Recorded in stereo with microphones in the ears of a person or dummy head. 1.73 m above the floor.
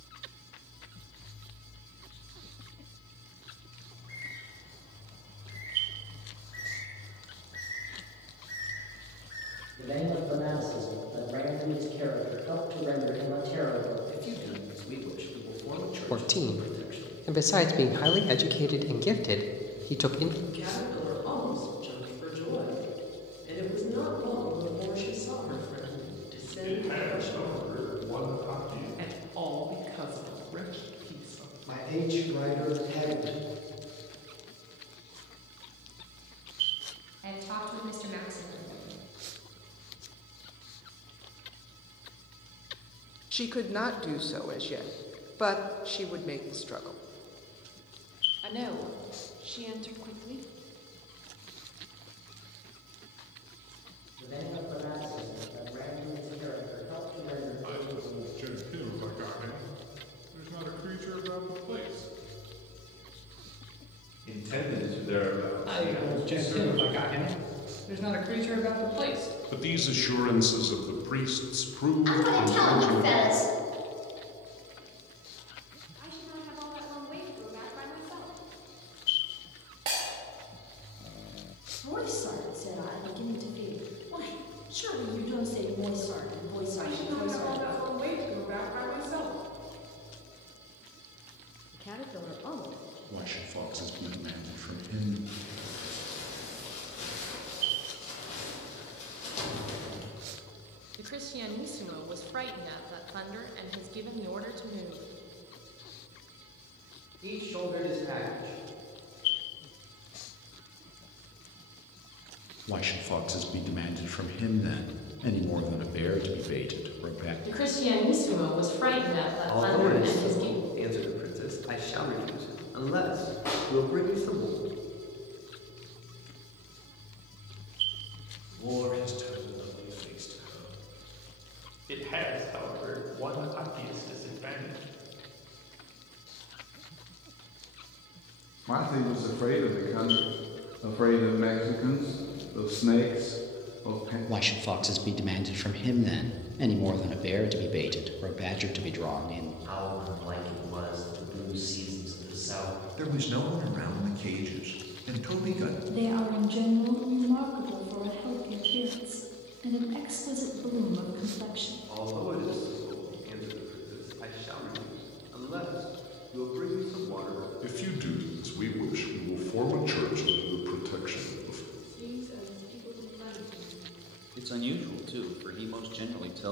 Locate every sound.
3.9 s a bird: 10° left (ahead or behind), 2.5 m
9.8 s a man speaking: 30° right (ahead or behind), 2.5 m
14.1 s a man speaking: 55° left (ahead or behind), 1.4 m
16.1 s a man speaking: 10° left (ahead or behind), 0.6 m
20.5 s a woman speaking: 60° left (ahead or behind), 2.5 m
26.6 s a man speaking: 20° left (ahead or behind), 1.5 m
29.0 s a woman speaking: 25° right (ahead or behind), 0.7 m
31.7 s a man speaking: 85° left, 2.5 m
37.2 s a woman speaking: 60° right (ahead or behind), 1.4 m
43.3 s a woman speaking: centre (ahead or behind), 0.6 m
48.4 s a woman speaking: 5° right (ahead or behind), 1.0 m
54.2 s a man speaking: 70° left (ahead or behind), 1.9 m
57.6 s a man speaking: 60° right (ahead or behind), 0.8 m
64.2 s a man speaking: 45° left (ahead or behind), 2 m
65.7 s a man speaking: 5° right (ahead or behind), 2.0 m
69.5 s a man speaking: 60° left (ahead or behind), 0.9 m
72.0 s a woman speaking: 70° left (ahead or behind), 2 m
76.0 s a woman speaking: 15° right (ahead or behind), 2.5 m
79.8 s breaking glass: 25° right (ahead or behind), 1.3 m
81.8 s a woman speaking: 65° left (ahead or behind), 1.6 m
86.8 s a woman speaking: 55° right (ahead or behind), 1.3 m
91.7 s a woman speaking: 5° left (ahead or behind), 0.5 m
93.1 s a man speaking: 85° right, 0.9 m
95.3 s crumpling: 35° left (ahead or behind), 2 m
101.0 s a woman speaking: 65° right (ahead or behind), 0.7 m
107.2 s a man speaking: 25° right (ahead or behind), 1.6 m
112.7 s a man speaking: 60° left (ahead or behind), 0.7 m
117.5 s a woman speaking: 90° left, 1.4 m
119.5 s a man speaking: 65° left (ahead or behind), 1.3 m
123.5 s a pop: 5° left (ahead or behind), 0.6 m
128.5 s a man speaking: 80° left, 1.5 m
131.9 s a man speaking: 20° right (ahead or behind), 1.5 m
138.7 s a man speaking: 55° left (ahead or behind), 0.7 m
144.3 s a man speaking: 5° right (ahead or behind), 0.6 m
149.7 s a man speaking: 15° right (ahead or behind), 2 m
153.0 s a man speaking: 65° right (ahead or behind), 0.9 m
155.9 s a woman speaking: 35° right (ahead or behind), 0.9 m
161.9 s a man speaking: 15° right (ahead or behind), 1.3 m
167.6 s a man speaking: 60° left (ahead or behind), 1.1 m
171.8 s a woman speaking: 80° left, 2.5 m
174.4 s a man speaking: 30° right (ahead or behind), 0.5 m